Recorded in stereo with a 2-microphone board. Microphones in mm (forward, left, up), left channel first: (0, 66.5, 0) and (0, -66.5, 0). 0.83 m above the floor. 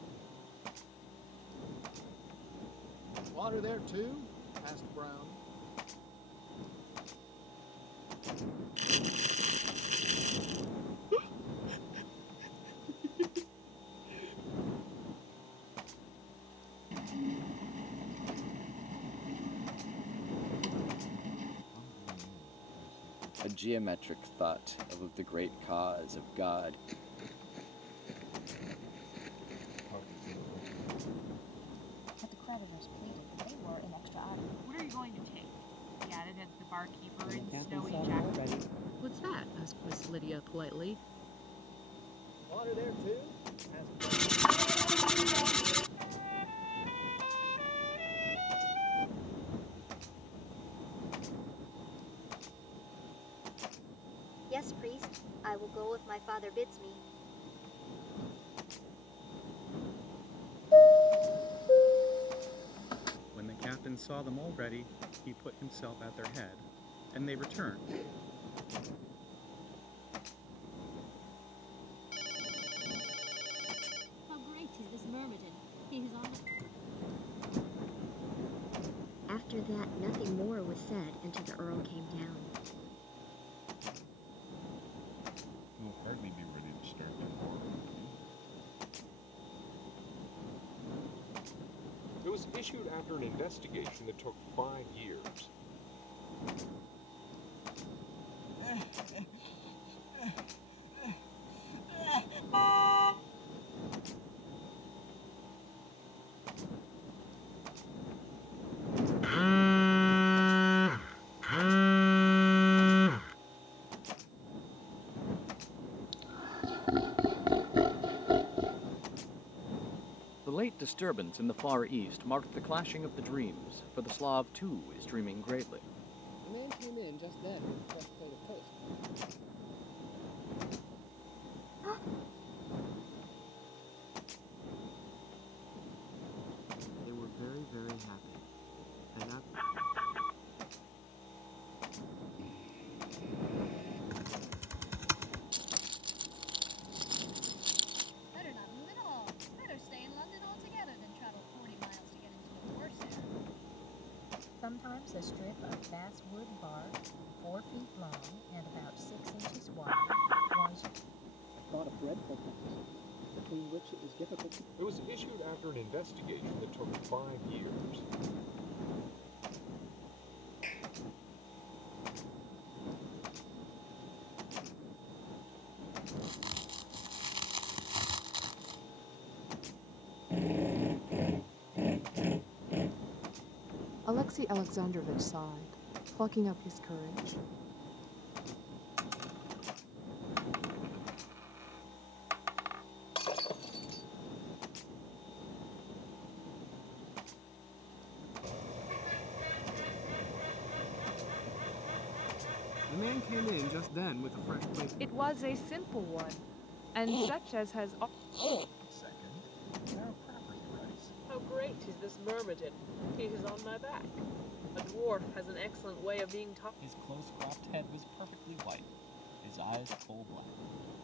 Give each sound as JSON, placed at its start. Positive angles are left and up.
{"t": 3.3, "sound": "a man speaking", "side_deg": -40}
{"t": 8.8, "sound": "crumpling", "side_deg": -70}
{"t": 11.1, "sound": "a giggle", "side_deg": -65}
{"t": 16.9, "sound": "dishes clattering", "side_deg": -75}
{"t": 21.7, "sound": "a man speaking", "side_deg": 60}
{"t": 23.4, "sound": "a man speaking", "side_deg": -50}
{"t": 26.9, "sound": "a rattle", "side_deg": 5}
{"t": 29.9, "sound": "a sliding door", "side_deg": 65}
{"t": 32.2, "sound": "a woman speaking", "side_deg": 40}
{"t": 34.6, "sound": "a woman speaking", "side_deg": -15}
{"t": 37.3, "sound": "a man speaking", "side_deg": 50}
{"t": 39.0, "sound": "a woman speaking", "side_deg": -5}
{"t": 42.5, "sound": "a man speaking", "side_deg": 80}
{"t": 44.0, "sound": "cutlery clinking", "side_deg": 5}
{"t": 46.0, "sound": "a trumpet", "side_deg": -60}
{"t": 49.2, "sound": "an explosion", "side_deg": -25}
{"t": 54.5, "sound": "a woman speaking", "side_deg": -5}
{"t": 60.7, "sound": "a chime", "side_deg": 35}
{"t": 63.4, "sound": "a man speaking", "side_deg": 5}
{"t": 67.9, "sound": "a whoosh", "side_deg": -5}
{"t": 72.1, "sound": "a ringtone", "side_deg": 80}
{"t": 74.3, "sound": "a woman speaking", "side_deg": -50}
{"t": 76.5, "sound": "a microwave", "side_deg": -20}
{"t": 79.3, "sound": "a woman speaking", "side_deg": 10}
{"t": 85.8, "sound": "a man speaking", "side_deg": -70}
{"t": 92.2, "sound": "a man speaking", "side_deg": 60}
{"t": 98.6, "sound": "crying", "side_deg": 50}
{"t": 102.5, "sound": "a car horn", "side_deg": 55}
{"t": 109.2, "sound": "a phone buzzing", "side_deg": 0}
{"t": 116.1, "sound": "laughter", "side_deg": -35}
{"t": 120.5, "sound": "a man speaking", "side_deg": 15}
{"t": 126.4, "sound": "a man speaking", "side_deg": 35}
{"t": 131.8, "sound": "a gasp", "side_deg": -15}
{"t": 137.1, "sound": "a man speaking", "side_deg": 35}
{"t": 139.5, "sound": "an alarm", "side_deg": 10}
{"t": 142.4, "sound": "a microwave", "side_deg": 90}
{"t": 144.1, "sound": "typing on a keyboard", "side_deg": -20}
{"t": 145.5, "sound": "keys jangling", "side_deg": -40}
{"t": 148.3, "sound": "a woman speaking", "side_deg": 85}
{"t": 154.6, "sound": "a woman speaking", "side_deg": 25}
{"t": 159.9, "sound": "an alarm", "side_deg": -30}
{"t": 161.6, "sound": "a man speaking", "side_deg": -65}
{"t": 164.8, "sound": "a man speaking", "side_deg": -55}
{"t": 170.6, "sound": "a clap", "side_deg": 80}
{"t": 176.2, "sound": "a crack", "side_deg": -40}
{"t": 180.3, "sound": "a drill", "side_deg": -15}
{"t": 184.1, "sound": "a woman speaking", "side_deg": -25}
{"t": 189.0, "sound": "a dropped coin", "side_deg": -20}
{"t": 193.2, "sound": "breaking glass", "side_deg": 45}
{"t": 198.4, "sound": "a bird", "side_deg": -70}
{"t": 202.9, "sound": "a man speaking", "side_deg": 20}
{"t": 205.0, "sound": "a woman speaking", "side_deg": 5}
{"t": 207.1, "sound": "a zipper", "side_deg": 40}
{"t": 208.9, "sound": "a man speaking", "side_deg": 30}
{"t": 211.3, "sound": "a woman speaking", "side_deg": 5}
{"t": 216.8, "sound": "a man speaking", "side_deg": -60}